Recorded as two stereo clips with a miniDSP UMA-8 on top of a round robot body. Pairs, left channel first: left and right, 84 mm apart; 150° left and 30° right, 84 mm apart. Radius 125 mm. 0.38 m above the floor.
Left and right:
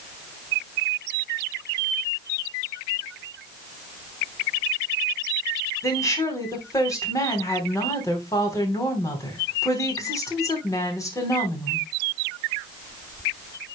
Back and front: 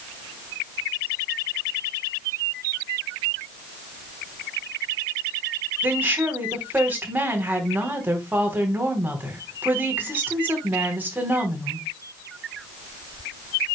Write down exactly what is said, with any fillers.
Then surely the first man had neither father nor mother, for the existence of man is phenomenal.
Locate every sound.
5.8 s a woman speaking: 40° left, 4 m